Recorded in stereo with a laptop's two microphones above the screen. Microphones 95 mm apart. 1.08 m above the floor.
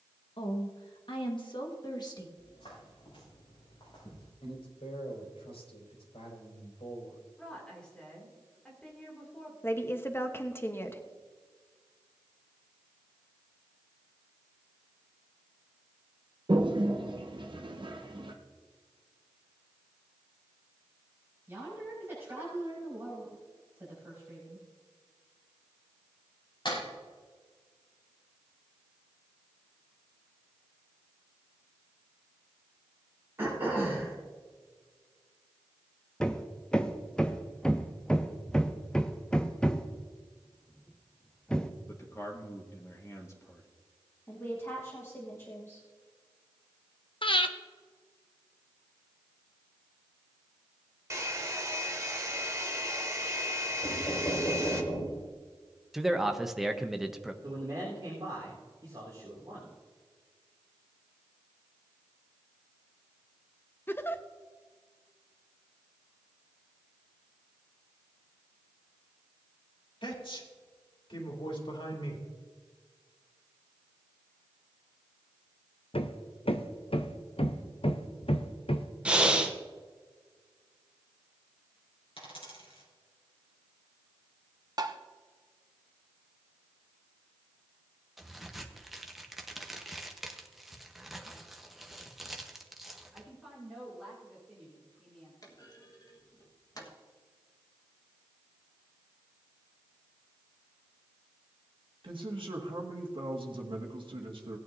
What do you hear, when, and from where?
0.4 s a woman speaking: 65° left (ahead or behind), 1.5 m; by 2.3 s 40° left (ahead or behind), 1.6 m
2.4 s footsteps: 70° left (ahead or behind), 5 m; by 4.3 s 50° left (ahead or behind), 4.5 m
4.4 s a man speaking: 80° left, 4.5 m
7.4 s a woman speaking: 10° left (ahead or behind), 2.5 m
9.6 s a woman speaking: 25° left (ahead or behind), 1.1 m
16.5 s a toilet flushing: 55° right (ahead or behind), 1.0 m
21.5 s a woman speaking: 25° right (ahead or behind), 5.5 m
26.6 s a clap: 55° left (ahead or behind), 5.5 m
33.4 s throat clearing: 25° right (ahead or behind), 4.5 m
36.2 s hammering: 10° left (ahead or behind), 0.8 m
41.9 s a man speaking: 30° left (ahead or behind), 1.5 m
44.3 s a woman speaking: 25° left (ahead or behind), 1.3 m
47.2 s breathing: 60° left (ahead or behind), 0.7 m
51.1 s a hair dryer: 30° right (ahead or behind), 1.3 m
53.8 s knocking: 80° left, 3.5 m
55.9 s a man speaking: 5° right (ahead or behind), 0.6 m
57.4 s a man speaking: 35° right (ahead or behind), 4 m
63.9 s a giggle: 20° left (ahead or behind), 0.7 m
70.0 s a man speaking: 60° left (ahead or behind), 3 m
75.9 s hammering: 75° left (ahead or behind), 0.6 m
79.0 s breathing: 10° right (ahead or behind), 0.8 m
82.2 s a dropped coin: 70° left (ahead or behind), 3 m
84.8 s tapping: 40° right (ahead or behind), 0.8 m
88.2 s a crack: 5° right (ahead or behind), 1.1 m
93.1 s a woman speaking: centre (ahead or behind), 4.5 m
95.4 s a clunk: 40° left (ahead or behind), 1.4 m
102.0 s a man speaking: 60° right (ahead or behind), 1.8 m